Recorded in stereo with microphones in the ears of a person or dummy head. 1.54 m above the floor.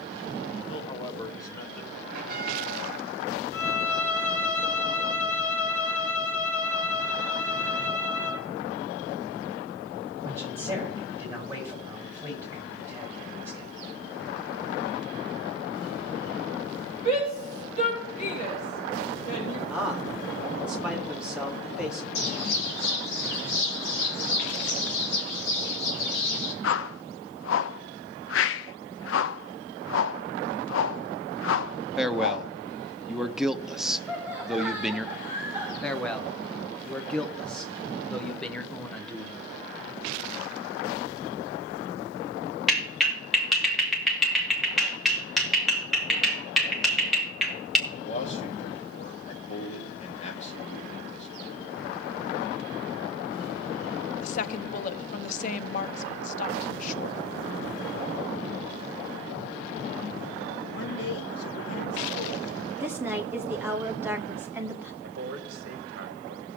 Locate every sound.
0.7 s a man speaking: 35° left (ahead or behind), 1.4 m; by 2.0 s 15° left (ahead or behind), 2 m
2.1 s a bell: 55° right (ahead or behind), 1.6 m
3.5 s a violin: 15° right (ahead or behind), 3.5 m
10.2 s a man speaking: 10° right (ahead or behind), 6 m
17.0 s a shout: 30° left (ahead or behind), 5.5 m
19.7 s a man speaking: centre (ahead or behind), 2.5 m
22.1 s a bird: 75° left (ahead or behind), 3 m
26.6 s a whoosh: 75° left (ahead or behind), 0.6 m
32.0 s a man speaking: centre (ahead or behind), 0.6 m
34.1 s laughter: 10° right (ahead or behind), 4.5 m
35.8 s a man speaking: 5° left (ahead or behind), 0.8 m
42.7 s a clap: centre (ahead or behind), 2.5 m
47.9 s a man speaking: 45° left (ahead or behind), 2.5 m
54.2 s a woman speaking: 45° left (ahead or behind), 0.7 m
60.7 s a woman speaking: 75° left (ahead or behind), 1.0 m
62.8 s a woman speaking: 10° right (ahead or behind), 1.7 m
65.0 s a man speaking: 60° right (ahead or behind), 1.3 m